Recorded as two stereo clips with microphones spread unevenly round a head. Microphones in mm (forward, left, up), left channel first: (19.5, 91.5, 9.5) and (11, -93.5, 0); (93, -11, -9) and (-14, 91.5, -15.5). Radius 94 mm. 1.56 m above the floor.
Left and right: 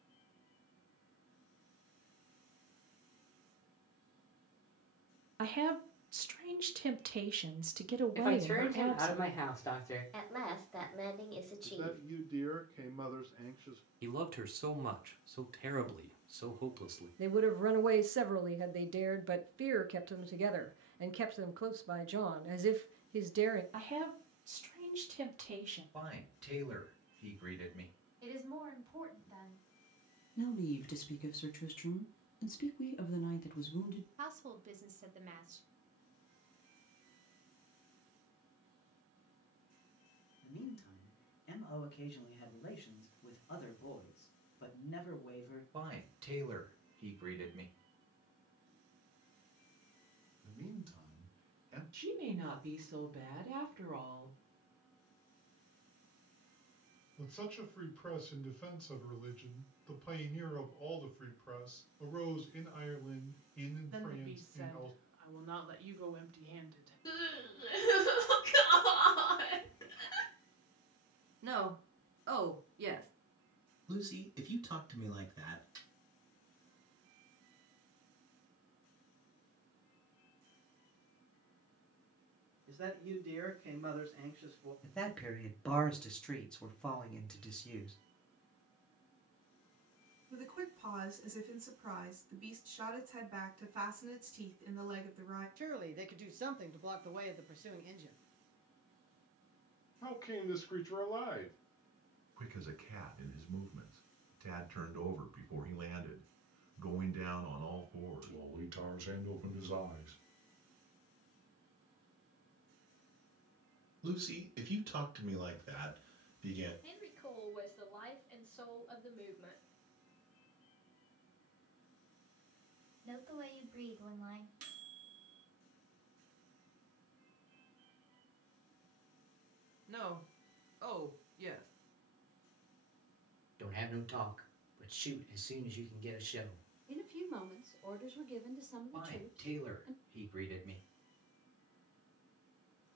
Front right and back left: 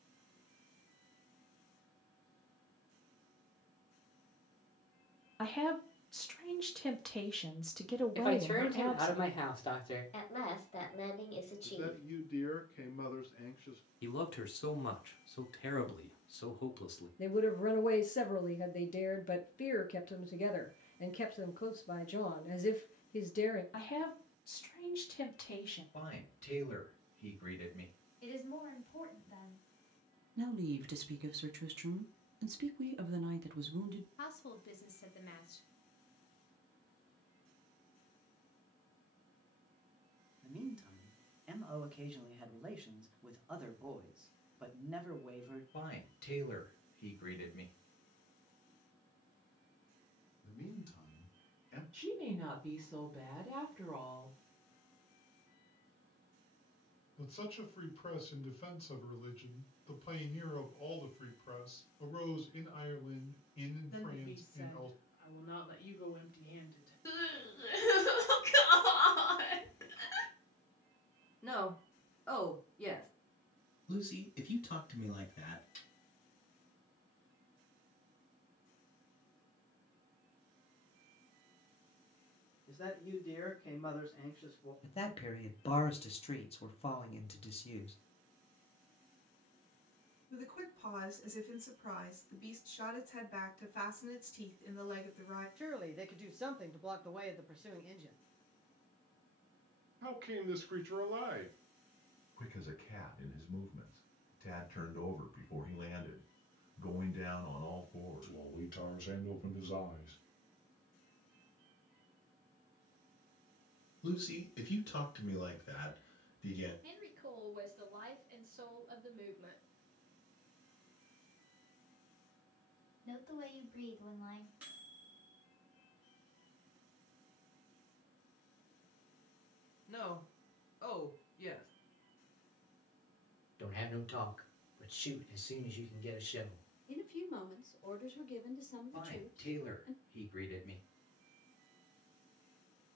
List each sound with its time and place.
5.4 s a woman speaking: 130° right, 0.6 m
8.2 s a man speaking: 15° left, 1.4 m
10.1 s a woman speaking: straight ahead, 1.5 m
11.6 s a man speaking: 25° right, 1.0 m
14.0 s a man speaking: 50° right, 0.9 m
17.2 s a woman speaking: 80° right, 0.6 m
23.7 s a woman speaking: 40° right, 1.0 m
25.9 s a man speaking: 15° right, 2 m
28.2 s a woman speaking: 25° right, 2.5 m
30.4 s a woman speaking: 135° left, 0.7 m
34.2 s a woman speaking: 40° right, 0.8 m
40.4 s a man speaking: 50° left, 1.2 m
45.7 s a man speaking: 30° right, 1.5 m
50.4 s a man speaking: 30° right, 2.0 m
51.9 s a woman speaking: 130° right, 1.0 m
57.2 s a man speaking: straight ahead, 1.7 m
63.9 s a woman speaking: 80° right, 1.2 m
67.0 s crying: 20° left, 1.7 m
71.4 s a woman speaking: 130° right, 0.6 m
73.9 s a man speaking: 25° right, 2.5 m
75.8 s a snare drum: 20° right, 2.5 m
82.7 s a man speaking: 100° right, 1.2 m
84.8 s a man speaking: 5° left, 0.9 m
90.3 s a woman speaking: 40° right, 2 m
95.6 s a man speaking: 140° right, 0.7 m
100.0 s a man speaking: 160° left, 1.0 m
102.4 s a man speaking: 90° right, 2 m
108.2 s a man speaking: 95° right, 1.5 m
114.0 s a man speaking: 50° right, 1.4 m
116.8 s a woman speaking: 170° left, 0.9 m
123.0 s a woman speaking: 30° right, 2 m
124.6 s a microwave: 140° right, 0.8 m
129.9 s a woman speaking: 60° right, 0.7 m
133.6 s a man speaking: 45° right, 1.7 m
136.9 s a woman speaking: 10° right, 1.4 m
138.9 s a man speaking: 30° right, 2 m